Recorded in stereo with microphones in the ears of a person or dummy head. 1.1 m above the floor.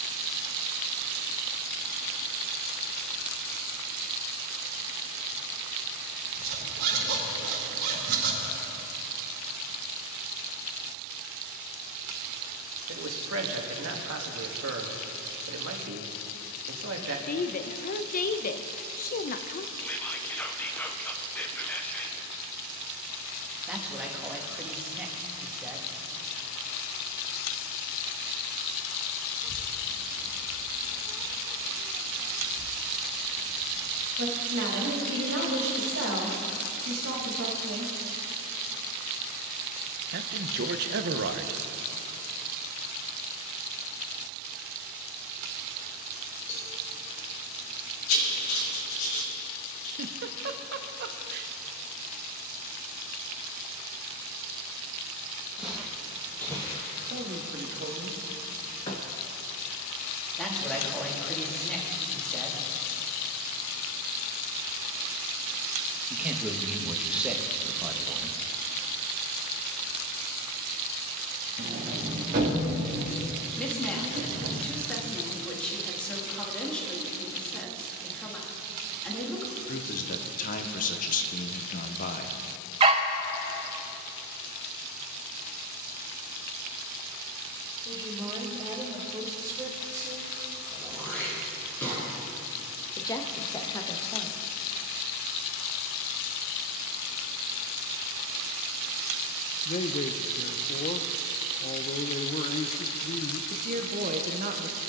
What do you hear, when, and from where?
6.3 s a zipper: 60° right (ahead or behind), 4.5 m
12.9 s a man speaking: 75° right (ahead or behind), 1.5 m
17.3 s a woman speaking: 45° left (ahead or behind), 0.5 m
19.8 s whispering: 5° left (ahead or behind), 0.8 m
23.7 s a man speaking: 10° right (ahead or behind), 1.7 m
29.4 s a child speaking: centre (ahead or behind), 0.7 m
34.2 s a woman speaking: 70° right (ahead or behind), 2.5 m
40.1 s a man speaking: 55° right (ahead or behind), 0.7 m
46.5 s a cowbell: 45° left (ahead or behind), 4 m
48.1 s writing: 85° left, 4 m
50.0 s a giggle: 55° right (ahead or behind), 0.6 m
55.6 s footsteps: 5° right (ahead or behind), 3 m; by 56.9 s 20° left (ahead or behind), 1.7 m
57.1 s a man speaking: 45° right (ahead or behind), 1.6 m
58.9 s a thud: 20° left (ahead or behind), 1.1 m
60.4 s a man speaking: 5° left (ahead or behind), 2 m
66.1 s a man speaking: 10° right (ahead or behind), 1.0 m
71.6 s a sliding door: 45° right (ahead or behind), 2.5 m
73.6 s a woman speaking: 10° left (ahead or behind), 2 m
79.7 s a man speaking: 40° left (ahead or behind), 0.8 m
82.8 s a dog barking: 25° right (ahead or behind), 0.5 m
87.8 s a woman speaking: 20° right (ahead or behind), 2 m
90.7 s throat clearing: 15° left (ahead or behind), 3.5 m
93.0 s a woman speaking: 20° left (ahead or behind), 0.9 m
99.7 s a man speaking: 35° left (ahead or behind), 0.5 m
103.5 s a woman speaking: 35° right (ahead or behind), 0.9 m